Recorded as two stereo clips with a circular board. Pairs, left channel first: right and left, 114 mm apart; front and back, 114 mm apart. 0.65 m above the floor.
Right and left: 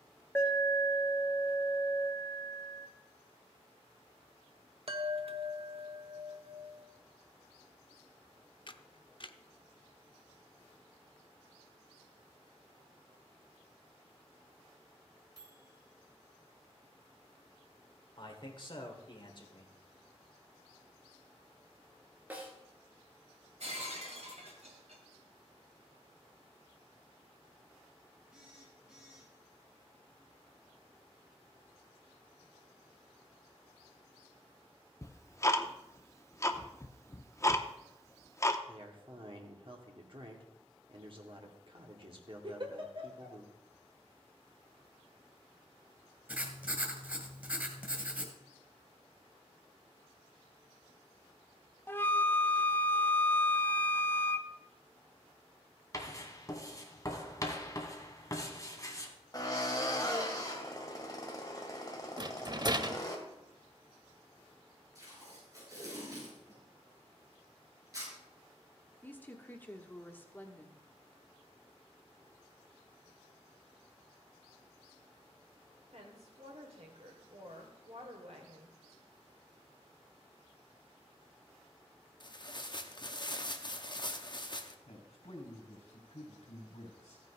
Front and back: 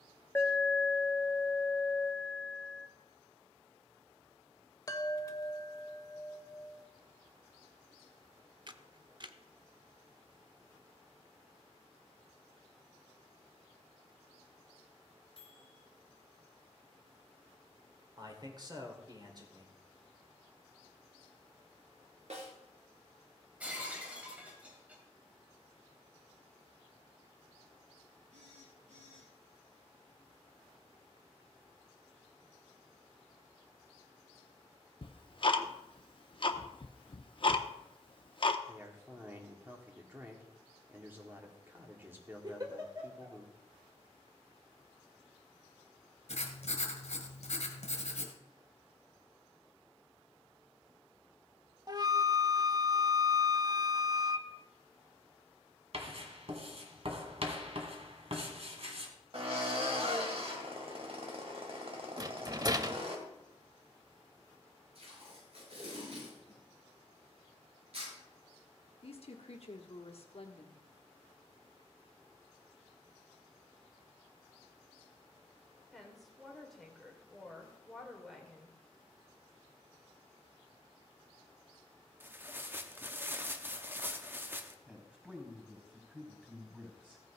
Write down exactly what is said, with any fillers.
I think so, he answered me. They are fine and healthy to drink, and there's a lot of cottages built out by people who creatures were resplendent. Hence, water tankers or water wagons. That explains the secret between bricks.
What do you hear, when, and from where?
0.3 s an alarm: 45° right, 1.3 m
4.9 s a chime: 60° left, 0.9 m
8.7 s a camera shutter: 130° right, 0.5 m
15.4 s a microwave: 35° left, 2 m
18.2 s a man speaking: 130° right, 2 m
22.3 s a snare drum: 165° left, 2.5 m
23.6 s breaking glass: 100° left, 2.5 m
28.3 s a phone buzzing: 175° left, 3 m
35.0 s ticking: 30° right, 0.7 m
38.7 s a man speaking: 110° left, 1.9 m
42.4 s a giggle: 130° left, 1.9 m
46.3 s writing: 15° left, 1.8 m
51.9 s a flute: 150° right, 0.6 m
55.9 s writing: 150° right, 1.6 m
59.3 s a drill: 145° right, 1.9 m
62.2 s a rattle: 130° left, 0.5 m
65.0 s tape being pulled: 150° left, 6.5 m
69.0 s a woman speaking: 20° right, 1.2 m
75.9 s a woman speaking: 90° left, 2.5 m
82.2 s tearing paper: 115° right, 0.8 m
84.9 s a man speaking: 105° right, 4.5 m